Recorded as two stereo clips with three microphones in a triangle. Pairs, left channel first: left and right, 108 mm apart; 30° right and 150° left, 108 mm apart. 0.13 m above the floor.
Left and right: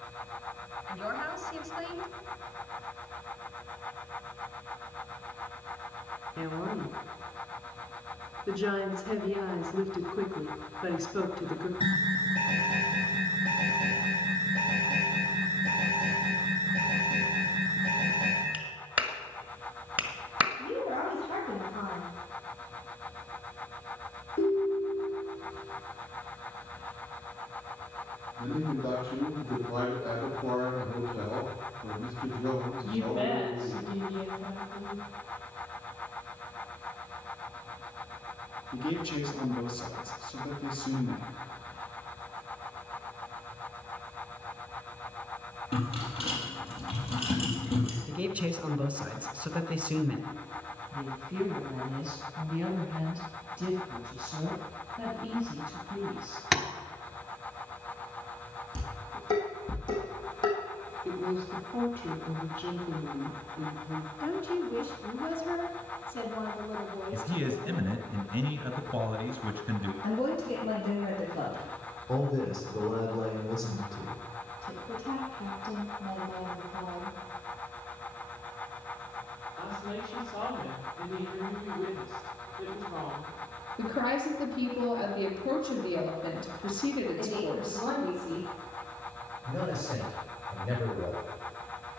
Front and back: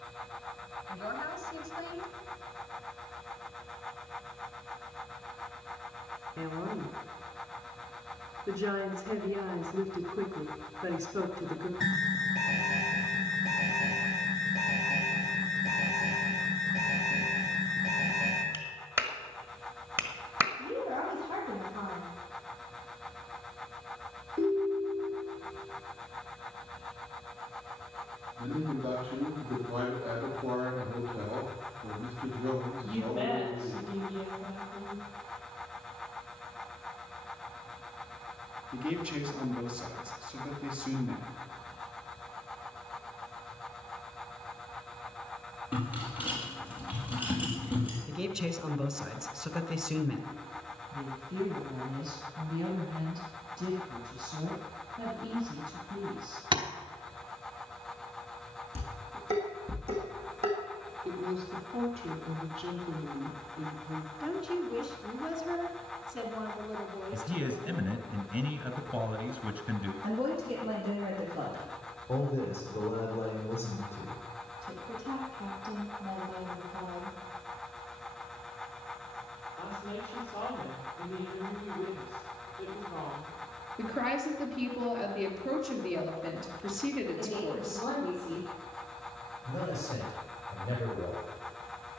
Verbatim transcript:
Your house seems clean. How are you? The giant's heavy eyes lifted quickly, but he spoke to the girl. You are always harping upon. Let me conduct you to the private abattoir and hotel where Mister Jones is You all bet, Sir Deviant Franklin. He gave chase on both sides, so that they soon met. He gave chase on both sides, so that they soon met. The inferior, that is, on the other hand, difficult to serve, but easy to please. It was the portrait of a gentleman in her. Don't you wish you was her? Said one of the little boys. If he is eminent in any of the qualities which can do. I'm going to get my dinner at the club. All this the lad lay and listened to. Tit for tat, Captain, my man replied. Last night she saw him in the interview we witnessed. It was wrong. The cries of the people at the approach of the elephant proceeded its course. One, you see. Not a cent. I never will.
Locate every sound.
0.9 s a woman speaking: straight ahead, 1.5 m
6.4 s a woman speaking: 175° left, 1.4 m
11.8 s an alarm: 65° left, 4 m
18.5 s a clap: 155° right, 1.4 m
20.6 s a woman speaking: 110° left, 4.5 m
24.4 s a ringtone: 80° left, 3 m
28.4 s a man speaking: 145° left, 4 m
32.8 s a woman speaking: 65° left, 5 m
38.7 s a man speaking: 70° left, 3 m
45.7 s a rattle: 75° left, 3.5 m
48.1 s a man speaking: 135° right, 1.0 m
50.9 s a woman speaking: 165° right, 2.5 m
56.5 s tapping: straight behind, 1.1 m
58.8 s dishes clattering: 135° left, 4 m
61.0 s a woman speaking: 160° left, 3 m
64.2 s a woman speaking: 75° left, 1.4 m
67.1 s a man speaking: 140° right, 1.3 m
70.0 s a woman speaking: 120° left, 5.5 m
72.1 s a man speaking: 40° left, 4.5 m
74.6 s a woman speaking: 115° left, 5.5 m
79.6 s a woman speaking: 45° left, 5 m
83.8 s a woman speaking: 60° left, 3 m
87.2 s a woman speaking: 45° left, 4.5 m
89.5 s a man speaking: 30° left, 6.5 m